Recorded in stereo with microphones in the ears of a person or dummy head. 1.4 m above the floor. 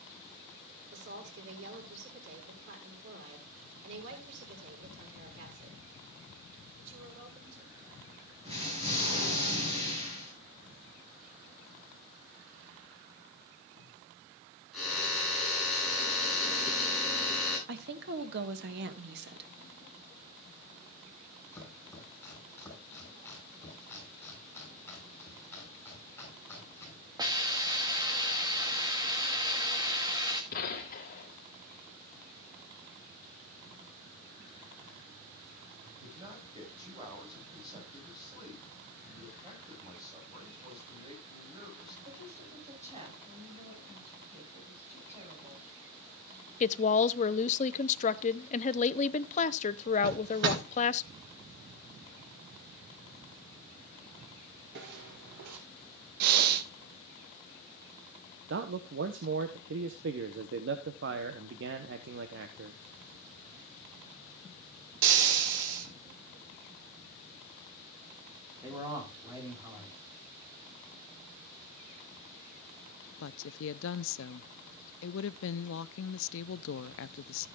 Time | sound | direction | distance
0.9 | a woman speaking | 65° right (ahead or behind) | 5.5 m
6.8 | a woman speaking | 70° right (ahead or behind) | 6 m
8.4 | an explosion | 30° right (ahead or behind) | 8 m
14.7 | a drill | centre (ahead or behind) | 9.5 m
17.7 | a woman speaking | 60° right (ahead or behind) | 1.7 m
21.5 | chopping | 10° left (ahead or behind) | 6.5 m
27.2 | a hiss | 20° right (ahead or behind) | 1.9 m
30.5 | a gunshot | 45° left (ahead or behind) | 3 m
35.8 | a man speaking | 25° right (ahead or behind) | 6.5 m
42.0 | a woman speaking | 30° right (ahead or behind) | 6.5 m
46.6 | a woman speaking | 40° left (ahead or behind) | 0.7 m
50.0 | a drawer | 70° right (ahead or behind) | 3.5 m
54.8 | footsteps | 60° right (ahead or behind) | 2.5 m
56.2 | breathing | 60° right (ahead or behind) | 0.9 m
58.5 | a man speaking | 55° right (ahead or behind) | 1.0 m
65.0 | frying | 75° right (ahead or behind) | 3.5 m
68.6 | a man speaking | 15° right (ahead or behind) | 4 m
73.2 | a woman speaking | 70° left (ahead or behind) | 0.6 m